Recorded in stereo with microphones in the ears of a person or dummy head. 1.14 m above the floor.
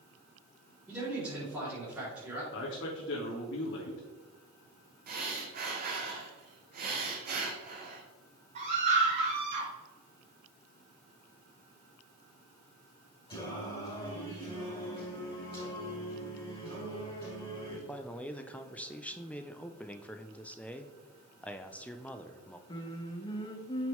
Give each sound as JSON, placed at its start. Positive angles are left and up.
{"t": 0.9, "sound": "a man speaking", "side_deg": -10, "distance_m": 3.5}
{"t": 2.5, "sound": "a man speaking", "side_deg": 60, "distance_m": 2.0}
{"t": 5.1, "sound": "breathing", "side_deg": -45, "distance_m": 1.6}
{"t": 8.6, "sound": "a scream", "side_deg": -35, "distance_m": 2.0}
{"t": 13.3, "sound": "singing", "side_deg": 25, "distance_m": 3.0}
{"t": 17.9, "sound": "a man speaking", "side_deg": 5, "distance_m": 0.6}
{"t": 22.7, "sound": "singing", "side_deg": 30, "distance_m": 1.1}